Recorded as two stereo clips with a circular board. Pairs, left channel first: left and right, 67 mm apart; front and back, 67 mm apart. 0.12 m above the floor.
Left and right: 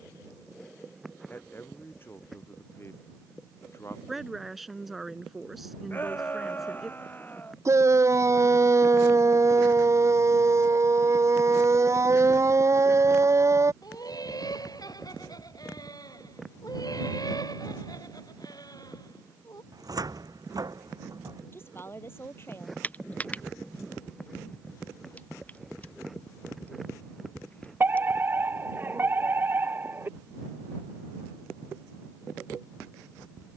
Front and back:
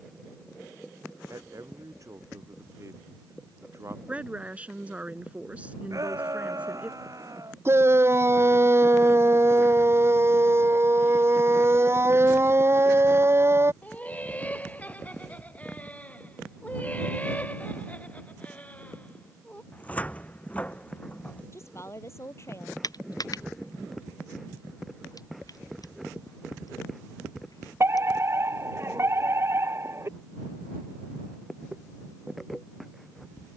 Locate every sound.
1.3 s a man speaking: 150° left; by 4.0 s 140° left
4.1 s a woman speaking: 175° right
5.9 s a shout: 150° left
7.7 s a shout: 130° right
13.8 s laughter: 65° left
19.7 s a cupboard door: 70° right
21.5 s a woman speaking: 40° left
22.8 s crushing: 20° left
27.8 s a fire alarm: 145° right